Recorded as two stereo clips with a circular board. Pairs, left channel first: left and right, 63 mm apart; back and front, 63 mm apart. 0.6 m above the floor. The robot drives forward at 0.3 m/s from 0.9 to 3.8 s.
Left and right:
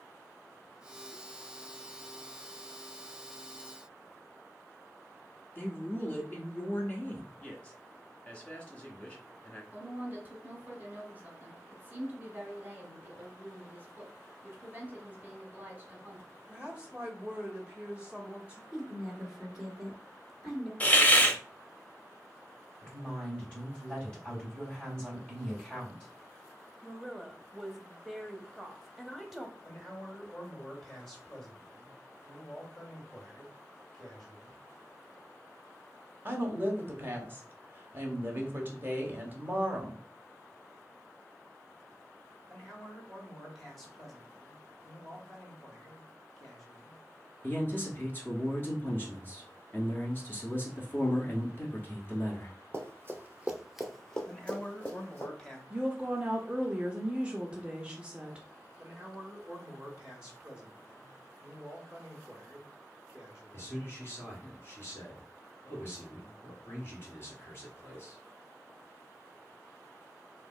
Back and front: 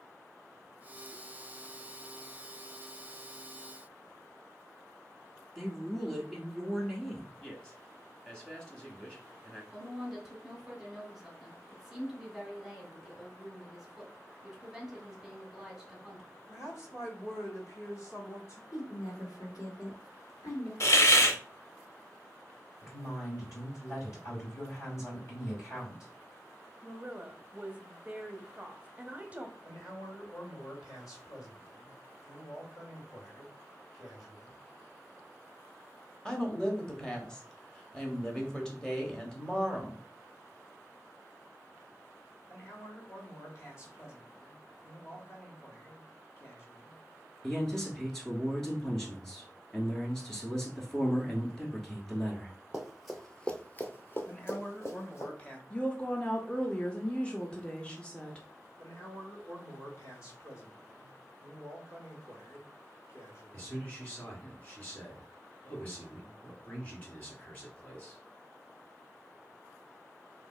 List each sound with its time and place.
5.5 s a man speaking: 100° left, 0.9 m
7.4 s a man speaking: 125° left, 1.0 m
9.7 s a woman speaking: 70° right, 1.0 m
16.5 s a woman speaking: 160° right, 1.3 m
18.7 s a woman speaking: 175° right, 1.7 m
20.8 s a hiss: 150° left, 0.5 m
22.8 s a woman speaking: 160° left, 2.5 m
26.8 s a woman speaking: 5° right, 0.6 m
29.6 s a man speaking: 170° left, 2 m
36.2 s a woman speaking: 110° right, 0.9 m
42.5 s a man speaking: 170° left, 1.3 m
47.4 s a man speaking: 105° left, 1.2 m
52.7 s running footsteps: 80° right, 0.7 m; by 55.2 s 145° left, 1.1 m
54.2 s a man speaking: 150° left, 0.7 m
55.7 s a woman speaking: 135° right, 0.6 m
58.8 s a man speaking: 160° right, 1.4 m
63.5 s a man speaking: 130° left, 1.9 m